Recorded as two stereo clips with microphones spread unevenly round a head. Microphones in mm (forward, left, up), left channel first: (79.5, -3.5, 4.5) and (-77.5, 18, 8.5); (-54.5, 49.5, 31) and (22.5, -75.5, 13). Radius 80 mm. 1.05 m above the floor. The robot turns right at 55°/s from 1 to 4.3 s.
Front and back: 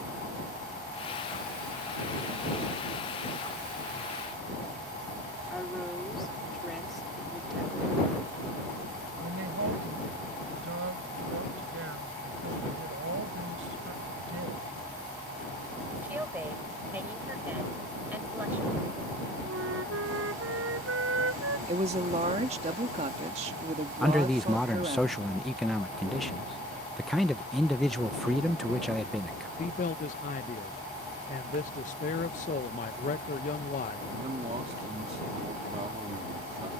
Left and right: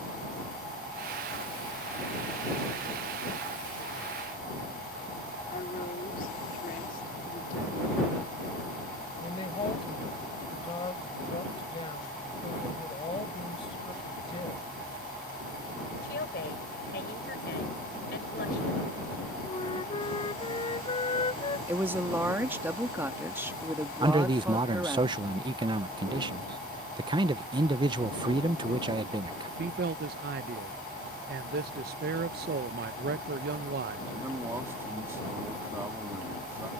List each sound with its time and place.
5.5 s a woman speaking: 80° left
9.2 s a woman speaking: 175° left
16.0 s a woman speaking: 90° left
19.4 s a flute: 175° left
21.7 s a woman speaking: 135° right
24.0 s a man speaking: 95° right
29.6 s a man speaking: 50° right
34.1 s a man speaking: 130° right